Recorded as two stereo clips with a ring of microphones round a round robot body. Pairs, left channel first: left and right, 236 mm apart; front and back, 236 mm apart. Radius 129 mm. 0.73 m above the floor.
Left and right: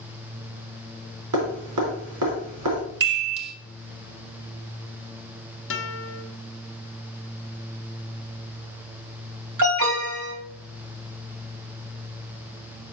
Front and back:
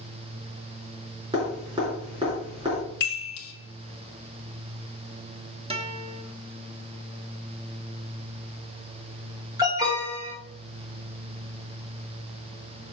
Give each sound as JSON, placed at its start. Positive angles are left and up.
{"t": 1.3, "sound": "dripping", "azimuth_deg": -110, "distance_m": 4.0}
{"t": 3.0, "sound": "a chime", "azimuth_deg": -50, "distance_m": 1.8}
{"t": 5.7, "sound": "a guitar", "azimuth_deg": 115, "distance_m": 1.3}
{"t": 9.6, "sound": "an alarm", "azimuth_deg": -105, "distance_m": 2.5}